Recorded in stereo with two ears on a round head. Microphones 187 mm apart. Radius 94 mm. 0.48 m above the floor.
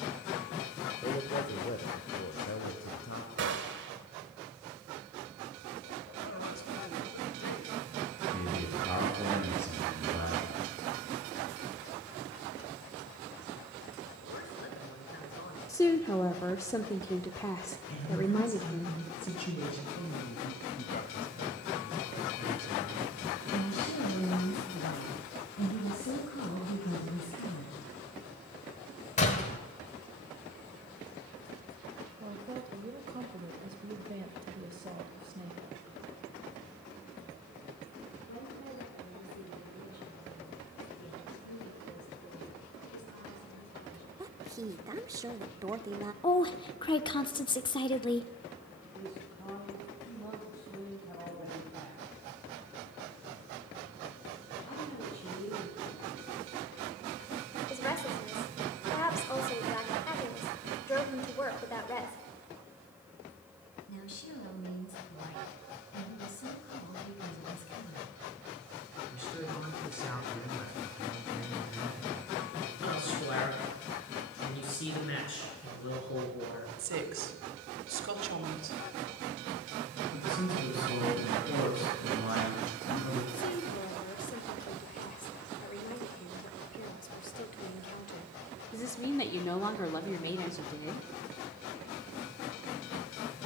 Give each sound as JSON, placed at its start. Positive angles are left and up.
{"t": 1.0, "sound": "a man speaking", "side_deg": 25, "distance_m": 1.4}
{"t": 3.4, "sound": "a gunshot", "side_deg": -60, "distance_m": 1.7}
{"t": 6.2, "sound": "a man speaking", "side_deg": 60, "distance_m": 3.0}
{"t": 8.3, "sound": "a man speaking", "side_deg": 15, "distance_m": 6.5}
{"t": 14.2, "sound": "a woman speaking", "side_deg": 60, "distance_m": 2.0}
{"t": 15.7, "sound": "a woman speaking", "side_deg": 15, "distance_m": 0.8}
{"t": 17.9, "sound": "a woman speaking", "side_deg": 30, "distance_m": 6.5}
{"t": 19.9, "sound": "a man speaking", "side_deg": 40, "distance_m": 2.0}
{"t": 23.5, "sound": "a woman speaking", "side_deg": 60, "distance_m": 3.0}
{"t": 29.2, "sound": "a door slam", "side_deg": 35, "distance_m": 1.4}
{"t": 32.2, "sound": "a woman speaking", "side_deg": -25, "distance_m": 1.7}
{"t": 38.2, "sound": "a woman speaking", "side_deg": 85, "distance_m": 9.5}
{"t": 44.2, "sound": "a woman speaking", "side_deg": -15, "distance_m": 0.9}
{"t": 46.2, "sound": "a woman speaking", "side_deg": 25, "distance_m": 0.8}
{"t": 48.8, "sound": "a man speaking", "side_deg": 15, "distance_m": 3.5}
{"t": 54.6, "sound": "a woman speaking", "side_deg": 30, "distance_m": 8.0}
{"t": 57.7, "sound": "a woman speaking", "side_deg": 15, "distance_m": 1.9}
{"t": 63.9, "sound": "a woman speaking", "side_deg": 70, "distance_m": 3.5}
{"t": 69.1, "sound": "a man speaking", "side_deg": 10, "distance_m": 5.5}
{"t": 72.8, "sound": "a man speaking", "side_deg": 65, "distance_m": 7.0}
{"t": 76.8, "sound": "a woman speaking", "side_deg": -70, "distance_m": 2.0}
{"t": 80.1, "sound": "a man speaking", "side_deg": 70, "distance_m": 6.0}
{"t": 83.3, "sound": "a woman speaking", "side_deg": 40, "distance_m": 1.8}
{"t": 88.7, "sound": "a woman speaking", "side_deg": 15, "distance_m": 1.2}